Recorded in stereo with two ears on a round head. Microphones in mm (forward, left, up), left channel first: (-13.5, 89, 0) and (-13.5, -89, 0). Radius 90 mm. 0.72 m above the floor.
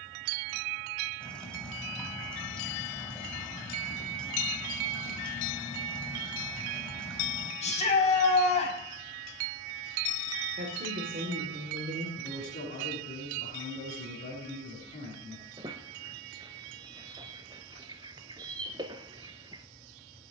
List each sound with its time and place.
1.2 s dripping: 5° left (ahead or behind), 2.5 m
7.6 s a shout: 35° left (ahead or behind), 5 m
10.6 s a woman speaking: 45° right (ahead or behind), 2.5 m
12.2 s a man speaking: 35° left (ahead or behind), 6.5 m
15.6 s a squeak: 20° right (ahead or behind), 1.0 m